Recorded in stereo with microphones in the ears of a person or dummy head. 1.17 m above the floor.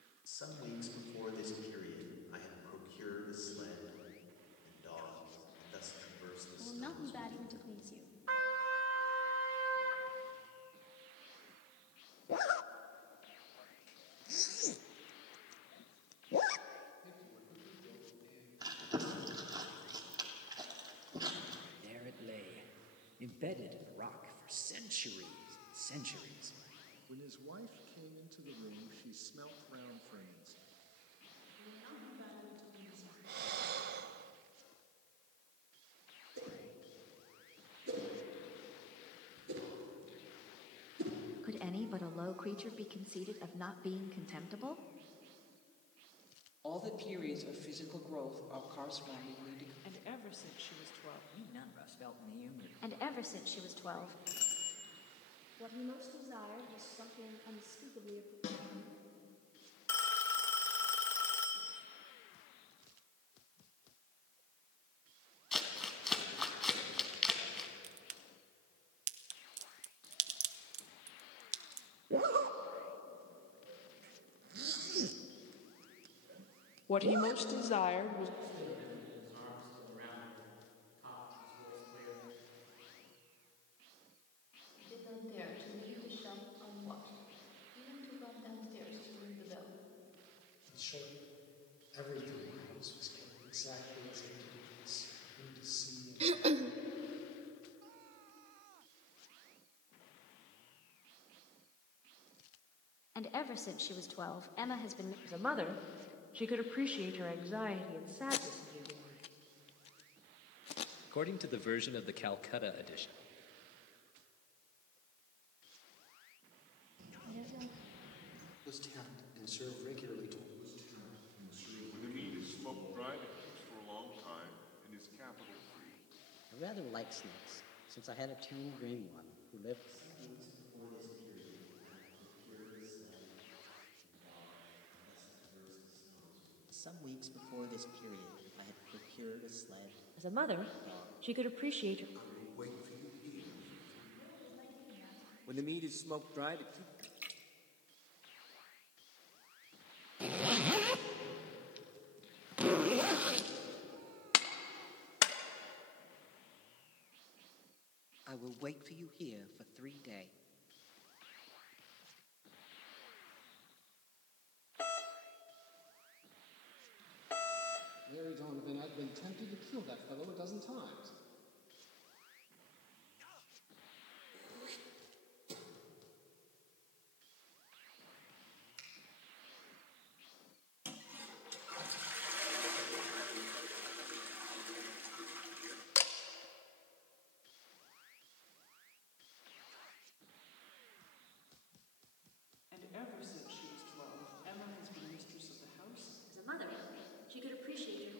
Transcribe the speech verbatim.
Some weeks before this period, I had procured a sled and dogs, and thus traversed the snows. It will not be bad even to please you. There it lay, embedded in the rock for centuries and centuries. When his wife came into the room, she smelt round for an instant. Could any but a low creature be conceited of not being contemptible? All the periods of physical growth are correspondingly decreased. And ever since she was twelve, you none of us felt in the humor. And ever since she was twelve. What he most desired was something unspeakably appropriate. What he most desired was... There to leave the shop unwatched, even to run downstairs to ring the bell. In short, everything in the house was kept exactly as it was, and to see and And ever since she was twelve, Emma has been... As a mother, she could appreciate her anxiety and sadness in the award. According to the version of the Calcutta edition, was tapped and served regularly to the meat is smoked dried for a long time and is capital free. I rather like snakes, since I had a tiny green one who lived before this period. Some weeks before this period, I had procured a sled. As a mother, she could appreciate her. Wait for you. When the meat is smoked dried, it keeps. I will wait for you here for three days. Mary Donovan, I've been tempted to kill that fellow a dozen times. And ever since she was twelve, Emma has been mistress of the house. As a mother, she could appreciate her.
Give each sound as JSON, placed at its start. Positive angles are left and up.
{"t": 0.3, "sound": "a man speaking", "side_deg": 80, "distance_m": 5.5}
{"t": 6.6, "sound": "a woman speaking", "side_deg": 10, "distance_m": 2.5}
{"t": 8.3, "sound": "a trumpet", "side_deg": -85, "distance_m": 2.0}
{"t": 12.3, "sound": "a zipper", "side_deg": 65, "distance_m": 0.6}
{"t": 17.0, "sound": "a man speaking", "side_deg": 30, "distance_m": 7.0}
{"t": 18.6, "sound": "chewing", "side_deg": -25, "distance_m": 2.5}
{"t": 21.8, "sound": "a man speaking", "side_deg": -45, "distance_m": 1.2}
{"t": 27.1, "sound": "a man speaking", "side_deg": -85, "distance_m": 0.9}
{"t": 31.6, "sound": "a woman speaking", "side_deg": -80, "distance_m": 4.5}
{"t": 33.2, "sound": "breathing", "side_deg": -60, "distance_m": 0.5}
{"t": 36.4, "sound": "a whoosh", "side_deg": -75, "distance_m": 4.5}
{"t": 41.4, "sound": "a woman speaking", "side_deg": -5, "distance_m": 0.8}
{"t": 46.6, "sound": "a woman speaking", "side_deg": 0, "distance_m": 3.0}
{"t": 49.8, "sound": "a woman speaking", "side_deg": 40, "distance_m": 1.5}
{"t": 51.3, "sound": "a man speaking", "side_deg": 50, "distance_m": 1.6}
{"t": 52.8, "sound": "a woman speaking", "side_deg": 15, "distance_m": 1.3}
{"t": 54.3, "sound": "a bicycle bell", "side_deg": 80, "distance_m": 4.5}
{"t": 55.6, "sound": "a woman speaking", "side_deg": -20, "distance_m": 1.8}
{"t": 58.4, "sound": "a snare drum", "side_deg": 40, "distance_m": 4.0}
{"t": 59.9, "sound": "a phone ringing", "side_deg": 15, "distance_m": 1.1}
{"t": 65.5, "sound": "crumpling", "side_deg": 5, "distance_m": 2.5}
{"t": 67.8, "sound": "a crack", "side_deg": -40, "distance_m": 0.7}
{"t": 72.1, "sound": "a zipper", "side_deg": -55, "distance_m": 0.8}
{"t": 76.9, "sound": "a woman speaking", "side_deg": 30, "distance_m": 1.1}
{"t": 78.4, "sound": "a man speaking", "side_deg": -75, "distance_m": 8.5}
{"t": 84.8, "sound": "a woman speaking", "side_deg": 10, "distance_m": 5.5}
{"t": 90.7, "sound": "a man speaking", "side_deg": 25, "distance_m": 6.5}
{"t": 96.2, "sound": "throat clearing", "side_deg": -35, "distance_m": 0.9}
{"t": 103.2, "sound": "a woman speaking", "side_deg": 15, "distance_m": 0.9}
{"t": 105.2, "sound": "a woman speaking", "side_deg": -10, "distance_m": 1.2}
{"t": 108.3, "sound": "tape being pulled", "side_deg": 40, "distance_m": 0.9}
{"t": 111.1, "sound": "a man speaking", "side_deg": 50, "distance_m": 0.8}
{"t": 117.0, "sound": "a child speaking", "side_deg": -50, "distance_m": 0.6}
{"t": 118.7, "sound": "a man speaking", "side_deg": 20, "distance_m": 3.5}
{"t": 120.6, "sound": "a man speaking", "side_deg": -75, "distance_m": 8.0}
{"t": 121.9, "sound": "a man speaking", "side_deg": -5, "distance_m": 2.0}
{"t": 126.5, "sound": "a man speaking", "side_deg": 25, "distance_m": 0.7}
{"t": 129.9, "sound": "a man speaking", "side_deg": -55, "distance_m": 9.0}
{"t": 136.7, "sound": "a man speaking", "side_deg": -30, "distance_m": 1.6}
{"t": 140.2, "sound": "a woman speaking", "side_deg": -40, "distance_m": 0.7}
{"t": 142.2, "sound": "a man speaking", "side_deg": 75, "distance_m": 4.0}
{"t": 144.1, "sound": "a woman speaking", "side_deg": 70, "distance_m": 9.5}
{"t": 145.5, "sound": "a man speaking", "side_deg": -20, "distance_m": 0.6}
{"t": 147.0, "sound": "a splash", "side_deg": -10, "distance_m": 0.8}
{"t": 150.2, "sound": "a zipper", "side_deg": -10, "distance_m": 0.7}
{"t": 154.3, "sound": "a clap", "side_deg": 85, "distance_m": 1.1}
{"t": 158.3, "sound": "a man speaking", "side_deg": 0, "distance_m": 0.6}
{"t": 164.8, "sound": "a doorbell", "side_deg": 10, "distance_m": 0.8}
{"t": 168.1, "sound": "a man speaking", "side_deg": -30, "distance_m": 1.3}
{"t": 174.3, "sound": "throat clearing", "side_deg": -40, "distance_m": 2.5}
{"t": 178.8, "sound": "a finger snap", "side_deg": -85, "distance_m": 4.0}
{"t": 180.8, "sound": "a toilet flushing", "side_deg": -10, "distance_m": 1.0}
{"t": 185.9, "sound": "a camera shutter", "side_deg": 10, "distance_m": 0.8}
{"t": 192.7, "sound": "a woman speaking", "side_deg": 40, "distance_m": 2.5}
{"t": 196.3, "sound": "a woman speaking", "side_deg": -85, "distance_m": 3.0}